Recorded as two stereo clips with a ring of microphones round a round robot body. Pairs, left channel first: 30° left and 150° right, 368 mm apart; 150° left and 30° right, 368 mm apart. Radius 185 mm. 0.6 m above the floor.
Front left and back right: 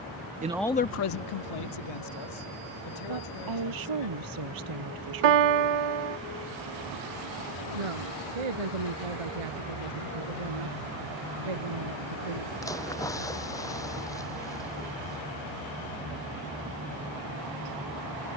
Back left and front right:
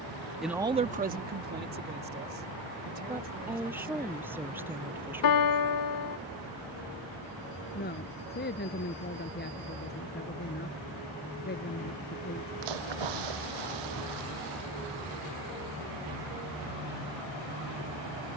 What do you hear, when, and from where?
0.4 s a man speaking: 120° right; by 4.1 s 35° left
3.1 s a woman speaking: 115° right
5.2 s a piano: 170° right
7.8 s a woman speaking: 145° right
12.6 s a splash: 50° right